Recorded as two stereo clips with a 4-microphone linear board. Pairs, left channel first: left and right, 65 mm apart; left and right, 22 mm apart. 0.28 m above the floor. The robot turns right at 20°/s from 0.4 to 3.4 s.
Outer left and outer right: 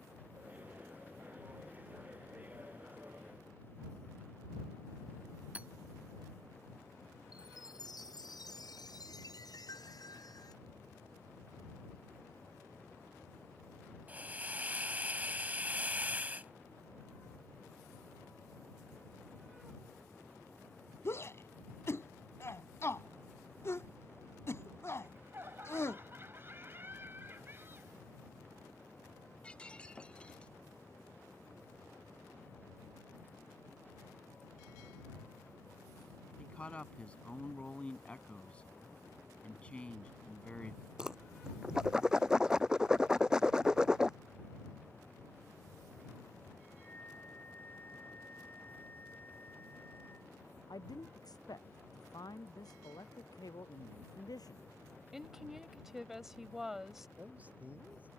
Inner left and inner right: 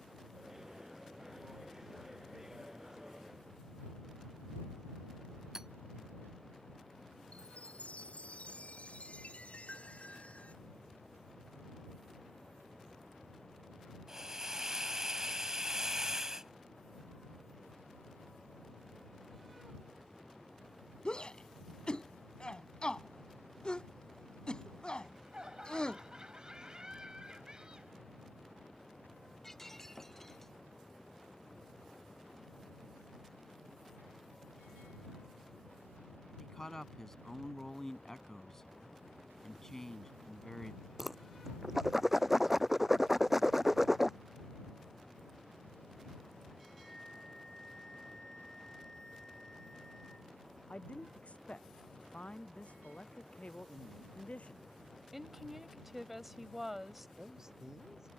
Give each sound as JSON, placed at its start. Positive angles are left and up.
{"t": 5.5, "sound": "hammering", "side_deg": -25}
{"t": 7.3, "sound": "a chime", "side_deg": 75}
{"t": 14.1, "sound": "a hiss", "side_deg": -25}
{"t": 21.1, "sound": "a shout", "side_deg": 45}
{"t": 25.0, "sound": "laughter", "side_deg": -35}
{"t": 29.4, "sound": "breaking glass", "side_deg": 15}
{"t": 36.4, "sound": "a man speaking", "side_deg": 20}
{"t": 41.0, "sound": "a whoosh", "side_deg": -10}
{"t": 46.8, "sound": "a flute", "side_deg": 30}
{"t": 50.7, "sound": "a man speaking", "side_deg": 75}
{"t": 55.1, "sound": "a woman speaking", "side_deg": -5}
{"t": 57.2, "sound": "a man speaking", "side_deg": -25}